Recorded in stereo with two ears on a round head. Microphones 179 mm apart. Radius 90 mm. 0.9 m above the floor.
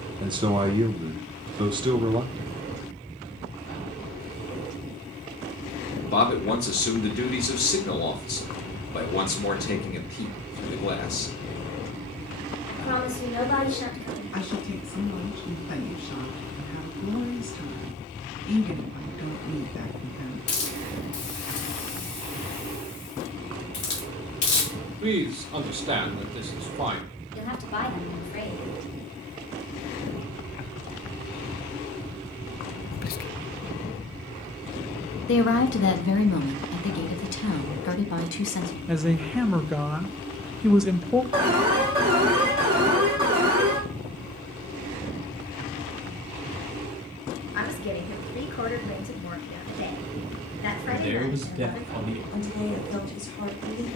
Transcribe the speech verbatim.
And so I yielded, though still reluctant. Bob at once assumed the duties of signal officer by once more taking a peep through the glass. Promise me nobody shan't come. I shall take some lunch and plenty of shot and have a glorious time, even if I don't need that from him. Please understand that this is fine. You'll have to buy them, I'm afraid. They arrived at that very moment at the gate of the town, guarded by two sentinels. As a hammer god, he was important. I was getting him three-quarter grains of morphia a day. That's Friday night. There was death on the... And today I felt his heart beat.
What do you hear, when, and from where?
0.2 s a man speaking: 25° right (ahead or behind), 0.9 m
6.1 s a man speaking: 50° left (ahead or behind), 1.2 m
12.7 s a woman speaking: 45° left (ahead or behind), 5.5 m
14.3 s a woman speaking: 75° left (ahead or behind), 3 m
20.5 s a hiss: 60° left (ahead or behind), 3 m
25.0 s a man speaking: 30° right (ahead or behind), 2.0 m
27.3 s a woman speaking: 40° left (ahead or behind), 1.9 m
32.9 s whispering: 50° left (ahead or behind), 0.5 m
35.3 s a woman speaking: 65° left (ahead or behind), 1.0 m
38.9 s a woman speaking: 5° right (ahead or behind), 0.6 m
41.3 s an alarm: 25° right (ahead or behind), 2.5 m
47.5 s a woman speaking: 65° left (ahead or behind), 1.3 m
50.9 s a man speaking: 40° right (ahead or behind), 2.5 m
52.3 s a woman speaking: 65° left (ahead or behind), 4.5 m